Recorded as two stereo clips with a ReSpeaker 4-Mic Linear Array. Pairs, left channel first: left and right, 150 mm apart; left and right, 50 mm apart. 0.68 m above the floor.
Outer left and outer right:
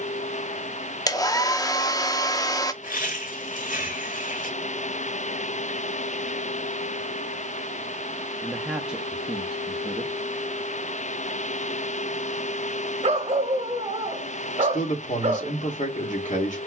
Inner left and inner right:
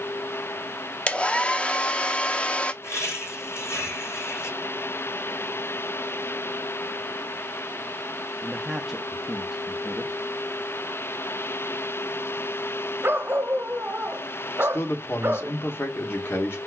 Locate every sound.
1.1 s a hair dryer: 25° left (ahead or behind), 0.7 m
2.8 s laughter: 65° left (ahead or behind), 3.5 m
8.4 s a man speaking: 5° right (ahead or behind), 0.9 m
13.0 s a dog barking: 45° right (ahead or behind), 1.3 m
14.6 s a man speaking: 55° left (ahead or behind), 2 m